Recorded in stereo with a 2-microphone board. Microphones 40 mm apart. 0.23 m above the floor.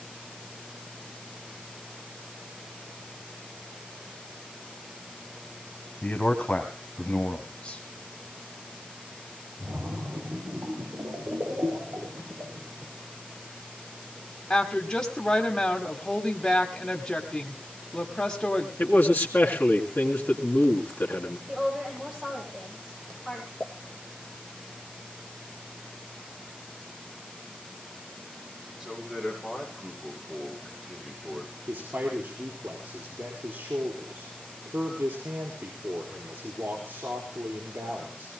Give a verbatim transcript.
Theodore Clapp of New Orleans. After just the right amount of holding back and objecting, Lopresto... It was especially things that moved that had him... The older and more solid things are... So that if our group of four continued forward... His fighter's reflexes bent his shoulders, curved his hands before him as he walked softly and balanced,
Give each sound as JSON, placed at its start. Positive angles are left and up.
{"t": 6.0, "sound": "a man speaking", "side_deg": 30, "distance_m": 1.7}
{"t": 9.6, "sound": "a splash", "side_deg": -80, "distance_m": 6.0}
{"t": 14.5, "sound": "a woman speaking", "side_deg": 30, "distance_m": 1.3}
{"t": 18.8, "sound": "a man speaking", "side_deg": 60, "distance_m": 2.5}
{"t": 21.5, "sound": "a woman speaking", "side_deg": 0, "distance_m": 9.5}
{"t": 23.6, "sound": "a pop", "side_deg": 60, "distance_m": 1.4}
{"t": 28.8, "sound": "a man speaking", "side_deg": -5, "distance_m": 9.5}
{"t": 31.7, "sound": "a man speaking", "side_deg": -55, "distance_m": 4.0}